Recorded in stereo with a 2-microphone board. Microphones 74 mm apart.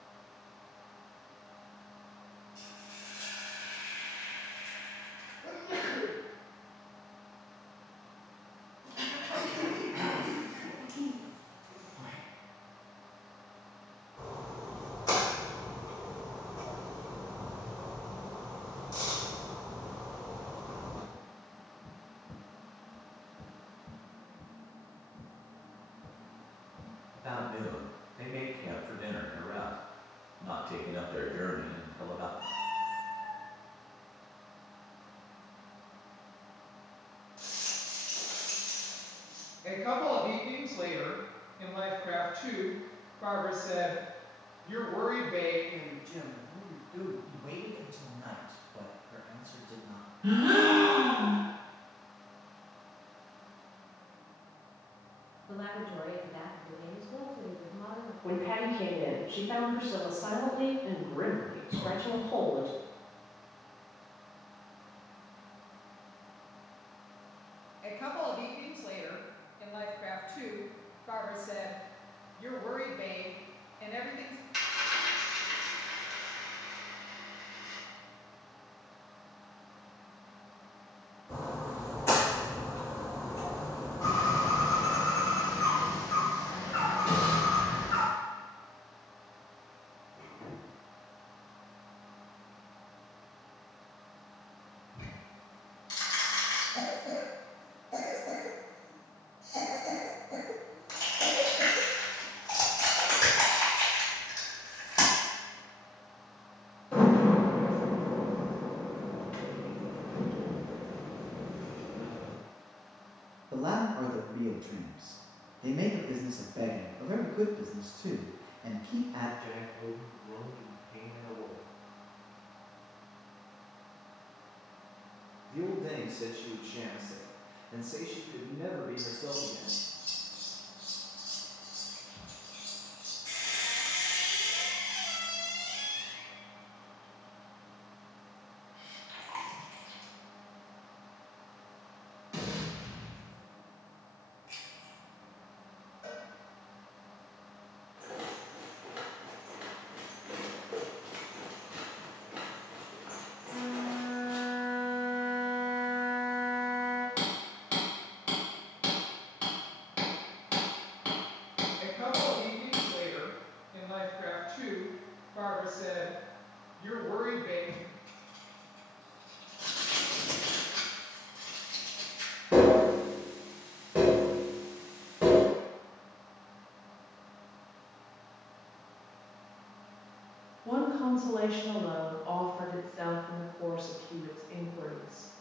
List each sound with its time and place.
2.5 s frying: 50° left (ahead or behind), 1.3 m
5.4 s a sneeze: 60° left (ahead or behind), 1.2 m
8.8 s throat clearing: 45° right (ahead or behind), 1.0 m
14.2 s a splash: 55° left (ahead or behind), 1.2 m
21.1 s tapping: 50° left (ahead or behind), 1.8 m
27.1 s a man speaking: 25° right (ahead or behind), 1.1 m
32.4 s a cat meowing: 45° left (ahead or behind), 1.9 m
37.4 s a rattle: 15° left (ahead or behind), 1.0 m
39.6 s a woman speaking: 20° left (ahead or behind), 0.8 m
45.7 s a man speaking: 10° left (ahead or behind), 1.0 m
47.3 s a man speaking: 30° right (ahead or behind), 0.9 m
50.2 s a gasp: 65° right (ahead or behind), 0.6 m
55.5 s a woman speaking: 65° left (ahead or behind), 1.0 m
58.2 s a woman speaking: 30° left (ahead or behind), 1.0 m
61.7 s a cough: 35° right (ahead or behind), 0.5 m
67.8 s a woman speaking: 25° left (ahead or behind), 0.6 m
74.5 s a dropped coin: 5° right (ahead or behind), 1.0 m
81.3 s a splash: 40° left (ahead or behind), 1.4 m
84.0 s a bird: 45° left (ahead or behind), 0.7 m
87.1 s an explosion: 25° left (ahead or behind), 1.2 m
90.1 s a squeak: 10° left (ahead or behind), 1.1 m
94.9 s ticking: 60° left (ahead or behind), 1.0 m
96.7 s a cough: 40° left (ahead or behind), 0.6 m
100.9 s crushing: 60° left (ahead or behind), 1.4 m
106.9 s a door slam: 20° left (ahead or behind), 0.8 m
113.5 s a man speaking: 85° right, 0.6 m
119.4 s a man speaking: 85° left, 1.3 m
125.5 s a man speaking: 30° right (ahead or behind), 0.5 m
129.0 s scissors: 25° left (ahead or behind), 0.6 m
133.2 s a squeak: 55° left (ahead or behind), 1.5 m
139.1 s chewing: 30° right (ahead or behind), 0.7 m
142.3 s an explosion: 40° right (ahead or behind), 0.9 m
144.5 s keys jangling: 40° left (ahead or behind), 0.8 m
146.0 s a cowbell: 55° left (ahead or behind), 1.5 m
148.0 s a rattle: 20° right (ahead or behind), 0.7 m
153.5 s a flute: 35° right (ahead or behind), 0.6 m
157.2 s hammering: 20° left (ahead or behind), 1.0 m
161.8 s a woman speaking: 85° left, 1.0 m
167.7 s tape being pulled: 80° left, 1.2 m
172.5 s tapping: 25° right (ahead or behind), 0.8 m
180.7 s a woman speaking: 10° left (ahead or behind), 0.8 m